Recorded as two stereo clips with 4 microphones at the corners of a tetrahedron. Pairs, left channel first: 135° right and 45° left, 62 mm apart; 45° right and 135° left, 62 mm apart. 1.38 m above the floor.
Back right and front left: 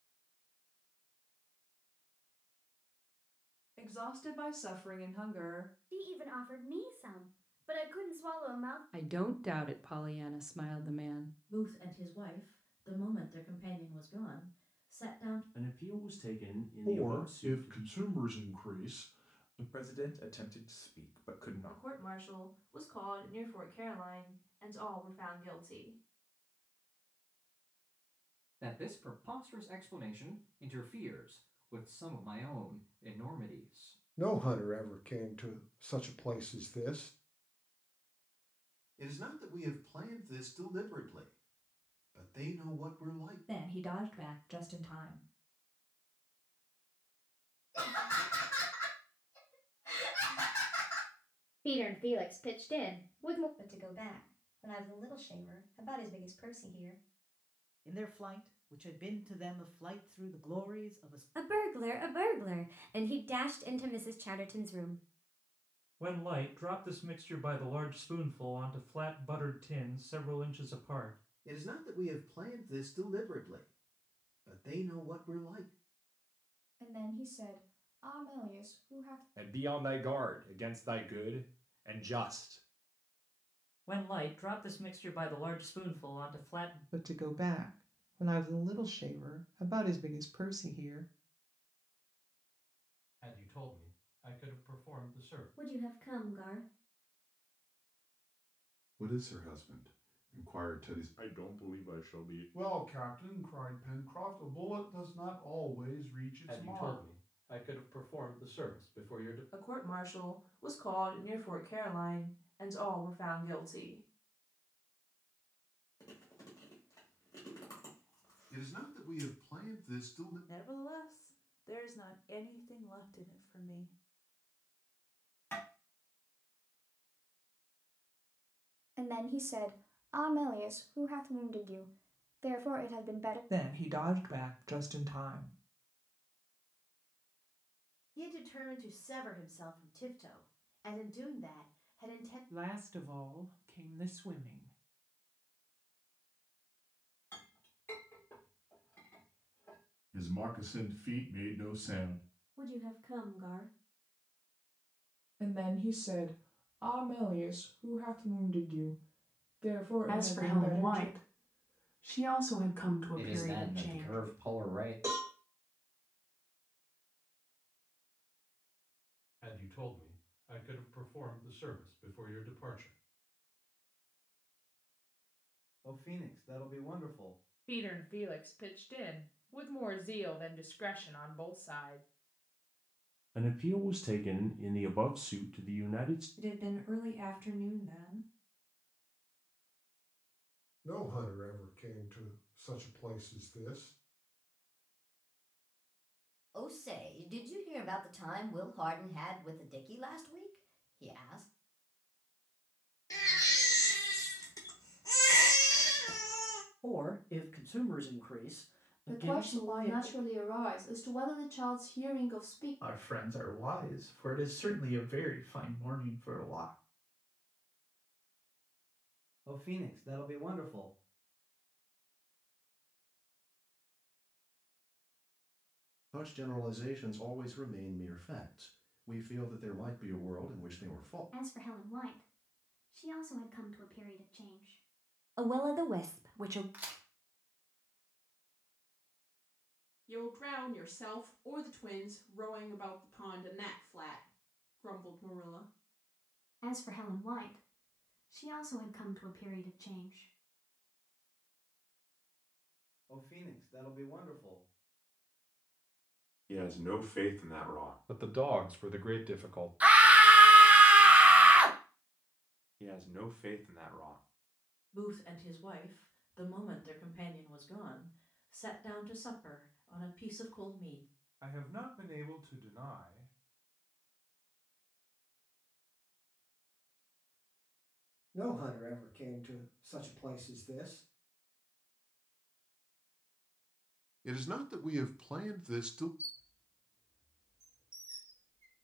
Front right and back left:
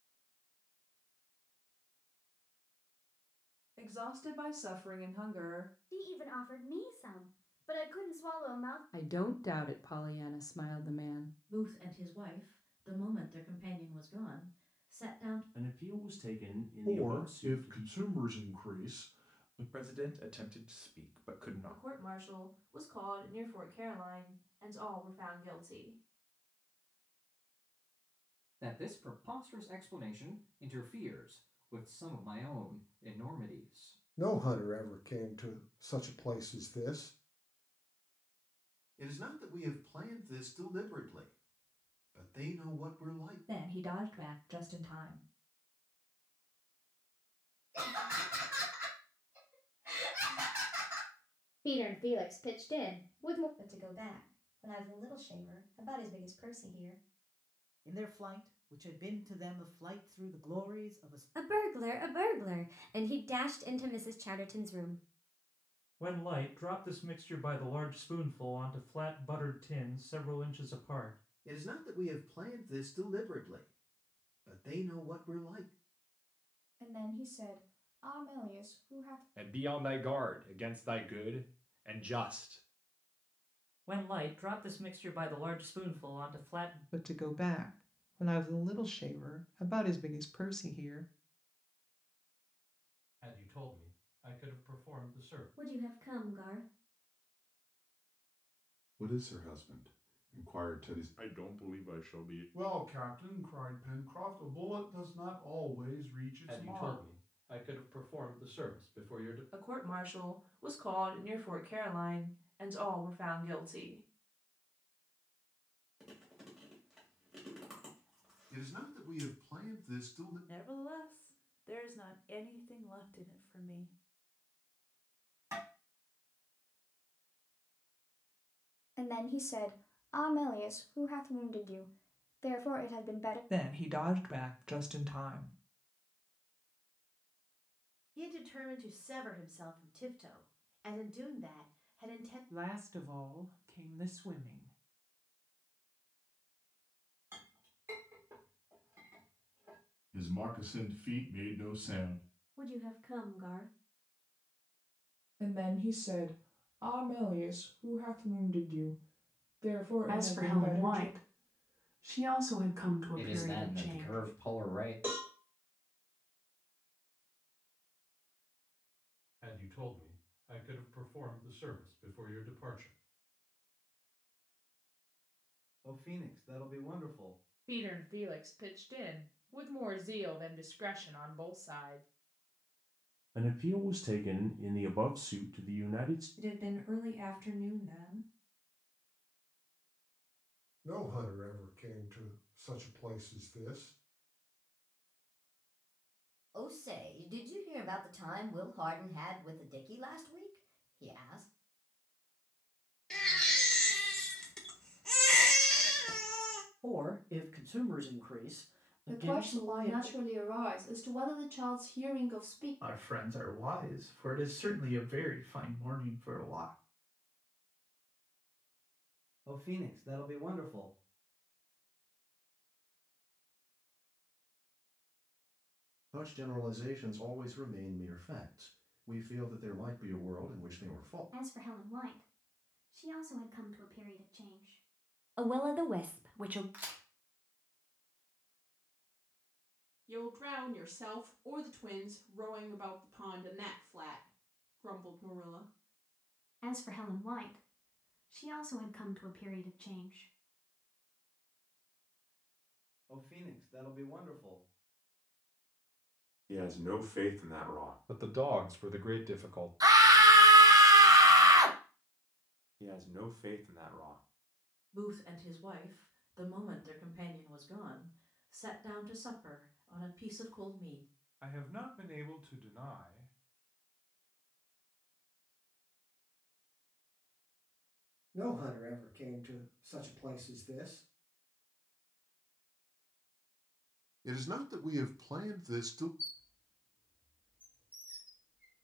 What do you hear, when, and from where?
3.8 s a woman speaking: 160° left, 2 m; by 5.8 s 95° left, 1.0 m
5.9 s a woman speaking: 10° right, 0.9 m
8.9 s a woman speaking: 35° right, 0.5 m
11.5 s a woman speaking: 150° right, 2 m
15.5 s a man speaking: 175° right, 2.5 m
16.9 s a man speaking: 130° left, 1.4 m
19.7 s a man speaking: 150° right, 0.9 m
21.7 s a woman speaking: 170° left, 2.5 m
28.6 s a man speaking: 105° left, 1.2 m
34.2 s a man speaking: 60° right, 0.6 m
39.0 s a man speaking: 80° left, 1.8 m
43.5 s a woman speaking: 135° left, 0.9 m
47.7 s laughter: 170° right, 2.5 m
51.6 s a woman speaking: 75° right, 0.6 m
53.6 s a woman speaking: 175° left, 2.5 m
57.9 s a man speaking: 120° left, 0.9 m
61.4 s a woman speaking: 95° left, 0.7 m
66.0 s a man speaking: straight ahead, 0.9 m
71.5 s a man speaking: 75° left, 0.9 m
76.8 s a woman speaking: 90° left, 1.3 m
79.4 s a man speaking: 65° left, 0.8 m
83.9 s a man speaking: 170° right, 1.0 m
86.9 s a woman speaking: 40° left, 0.6 m
93.2 s a man speaking: 175° left, 3 m
95.6 s a woman speaking: 165° left, 1.0 m
99.0 s a man speaking: 90° left, 1.3 m
101.2 s a man speaking: 125° right, 0.8 m
102.5 s a man speaking: 175° left, 2.5 m
106.5 s a man speaking: 155° right, 2 m
109.5 s a woman speaking: 160° right, 1.4 m
116.0 s chewing: 140° right, 1.8 m
118.5 s a man speaking: 175° left, 2.5 m
120.5 s a woman speaking: 105° right, 0.7 m
125.5 s tapping: 175° left, 3 m
129.0 s a woman speaking: straight ahead, 0.5 m
133.5 s a woman speaking: 60° left, 0.8 m
138.2 s a woman speaking: 145° right, 1.3 m
142.5 s a woman speaking: 95° left, 0.9 m
147.3 s a clink: straight behind, 2.0 m
150.1 s a man speaking: 75° left, 2.0 m
152.6 s a woman speaking: 60° left, 1.0 m
155.4 s a woman speaking: 115° left, 1.0 m
160.1 s a woman speaking: 170° left, 1.7 m
163.2 s a man speaking: 5° left, 1.3 m
165.0 s a cowbell: 85° left, 1.6 m
169.4 s a man speaking: 170° left, 2.5 m
175.8 s a man speaking: 155° right, 2 m
177.7 s a woman speaking: 165° left, 1.0 m
183.3 s a man speaking: 125° left, 0.5 m
186.4 s a woman speaking: 100° left, 2.0 m
190.8 s a man speaking: 170° left, 2.5 m
196.5 s a woman speaking: 135° left, 1.5 m
203.1 s a baby crying: 125° right, 0.9 m
206.8 s a man speaking: straight behind, 1.0 m
209.1 s a woman speaking: 175° right, 2 m
212.8 s a man speaking: straight behind, 2.5 m
219.5 s a man speaking: 95° left, 1.0 m
226.1 s a man speaking: 140° left, 1.0 m
231.3 s a woman speaking: 155° left, 1.3 m
235.4 s a woman speaking: 75° left, 0.7 m
236.7 s a crack: 90° left, 1.0 m
240.1 s a woman speaking: straight behind, 1.8 m
246.6 s a woman speaking: 120° right, 1.3 m
253.1 s a man speaking: 150° right, 1.9 m
256.5 s a man speaking: 165° left, 2.0 m
258.1 s a man speaking: 115° left, 0.8 m
259.8 s a scream: 115° left, 0.7 m
262.8 s a man speaking: 120° left, 0.9 m
264.9 s a woman speaking: 165° left, 2.5 m
271.4 s a man speaking: 65° left, 1.2 m
278.3 s a man speaking: 165° left, 2 m
284.2 s a man speaking: 120° left, 0.6 m
286.2 s a squeak: 165° right, 2 m